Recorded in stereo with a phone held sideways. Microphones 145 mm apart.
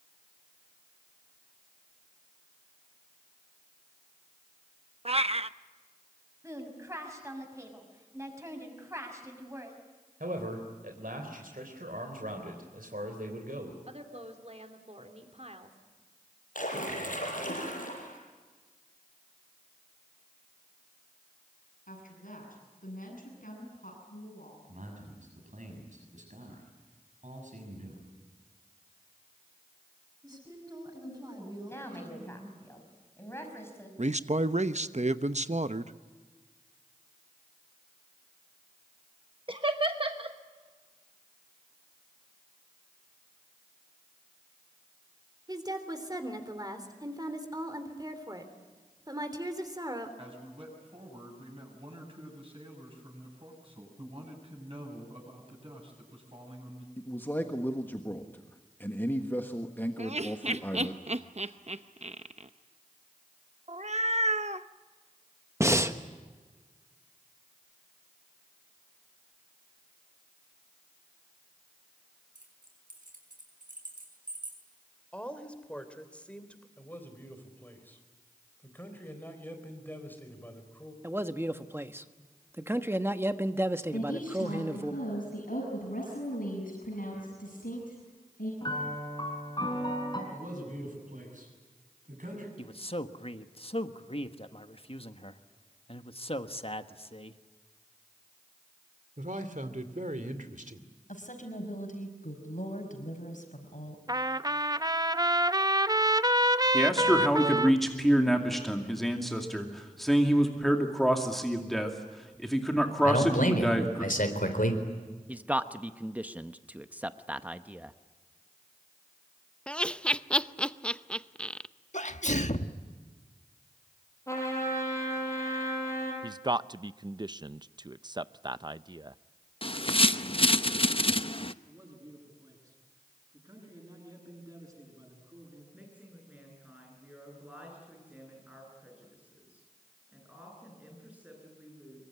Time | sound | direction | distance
5.0 | a cat meowing | 45° right (ahead or behind) | 0.6 m
6.4 | a woman speaking | 20° right (ahead or behind) | 6 m
10.2 | a man speaking | 85° right | 3.5 m
13.9 | a woman speaking | 50° right (ahead or behind) | 3 m
16.6 | a splash | 70° left (ahead or behind) | 6 m
21.9 | a woman speaking | 70° left (ahead or behind) | 9 m
24.7 | a man speaking | 65° right (ahead or behind) | 6.5 m
30.2 | a woman speaking | 25° right (ahead or behind) | 8.5 m
31.7 | a woman speaking | 20° left (ahead or behind) | 5.5 m
34.0 | a man speaking | 55° right (ahead or behind) | 0.9 m
39.5 | laughter | 35° right (ahead or behind) | 1.1 m
45.5 | a woman speaking | 30° right (ahead or behind) | 3.5 m
50.2 | a man speaking | 40° right (ahead or behind) | 7.5 m
57.0 | a man speaking | 15° left (ahead or behind) | 1.4 m
60.0 | laughter | 50° right (ahead or behind) | 0.7 m
63.7 | a cat meowing | 55° right (ahead or behind) | 0.7 m
65.6 | breathing | 20° right (ahead or behind) | 1.2 m
72.3 | keys jangling | 70° right (ahead or behind) | 5 m
75.1 | a woman speaking | 10° left (ahead or behind) | 2.5 m
76.8 | a man speaking | 15° left (ahead or behind) | 4.5 m
81.0 | a man speaking | 15° right (ahead or behind) | 1.2 m
83.9 | a woman speaking | 80° left | 7 m
88.6 | a piano | 30° left (ahead or behind) | 5 m
90.3 | a man speaking | 65° right (ahead or behind) | 9 m
92.6 | a man speaking | 45° left (ahead or behind) | 1.3 m
99.2 | a man speaking | 65° right (ahead or behind) | 2 m
101.1 | a woman speaking | 65° left (ahead or behind) | 5 m
104.1 | a trumpet | 25° right (ahead or behind) | 0.6 m
106.7 | a man speaking | centre (ahead or behind) | 2.5 m
113.0 | a man speaking | 80° left | 4 m
115.3 | a man speaking | 10° right (ahead or behind) | 0.8 m
119.7 | laughter | 10° left (ahead or behind) | 0.7 m
121.9 | a sneeze | 60° left (ahead or behind) | 1.3 m
124.3 | a trumpet | 20° left (ahead or behind) | 5.5 m
126.2 | a man speaking | 30° right (ahead or behind) | 0.5 m
129.6 | a bird | 40° left (ahead or behind) | 0.7 m
131.6 | a man speaking | 30° right (ahead or behind) | 8.5 m
135.7 | a woman speaking | 10° right (ahead or behind) | 10 m